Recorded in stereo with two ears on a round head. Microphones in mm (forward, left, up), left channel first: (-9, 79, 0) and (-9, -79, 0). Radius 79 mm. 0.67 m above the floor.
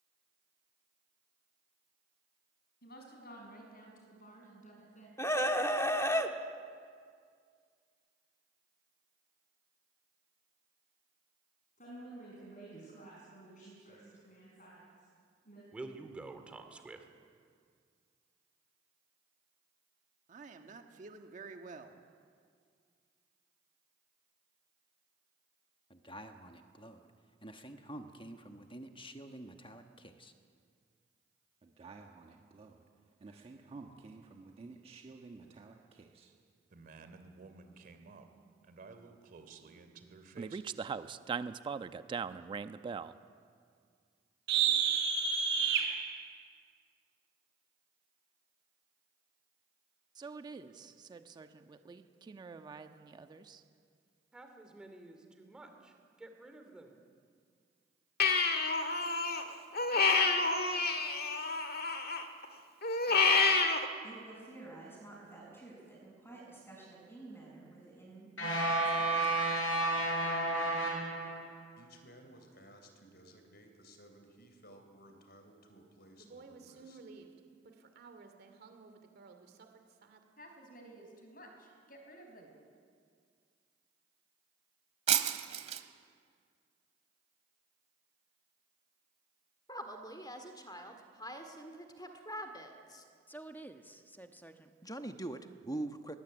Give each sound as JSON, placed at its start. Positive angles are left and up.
{"t": 2.8, "sound": "a woman speaking", "side_deg": 65, "distance_m": 5.0}
{"t": 5.2, "sound": "a scream", "side_deg": 15, "distance_m": 1.4}
{"t": 11.8, "sound": "a woman speaking", "side_deg": 50, "distance_m": 6.0}
{"t": 15.7, "sound": "a man speaking", "side_deg": -5, "distance_m": 2.0}
{"t": 20.3, "sound": "a man speaking", "side_deg": -45, "distance_m": 1.4}
{"t": 25.9, "sound": "a man speaking", "side_deg": 30, "distance_m": 1.2}
{"t": 31.6, "sound": "a man speaking", "side_deg": -35, "distance_m": 1.4}
{"t": 36.7, "sound": "a man speaking", "side_deg": -50, "distance_m": 2.5}
{"t": 40.4, "sound": "a man speaking", "side_deg": -25, "distance_m": 0.6}
{"t": 44.5, "sound": "a scream", "side_deg": -70, "distance_m": 6.5}
{"t": 50.1, "sound": "a woman speaking", "side_deg": -25, "distance_m": 1.0}
{"t": 54.3, "sound": "a woman speaking", "side_deg": -5, "distance_m": 2.5}
{"t": 58.2, "sound": "a baby crying", "side_deg": 60, "distance_m": 1.5}
{"t": 64.0, "sound": "a woman speaking", "side_deg": 10, "distance_m": 6.0}
{"t": 68.4, "sound": "a car horn", "side_deg": 80, "distance_m": 7.0}
{"t": 71.8, "sound": "a man speaking", "side_deg": 65, "distance_m": 3.0}
{"t": 76.2, "sound": "a woman speaking", "side_deg": -60, "distance_m": 2.5}
{"t": 80.4, "sound": "a woman speaking", "side_deg": 50, "distance_m": 4.0}
{"t": 85.1, "sound": "breaking glass", "side_deg": -40, "distance_m": 1.3}
{"t": 89.7, "sound": "a woman speaking", "side_deg": 25, "distance_m": 1.8}
{"t": 93.3, "sound": "a woman speaking", "side_deg": 10, "distance_m": 1.1}
{"t": 94.8, "sound": "a man speaking", "side_deg": 20, "distance_m": 0.9}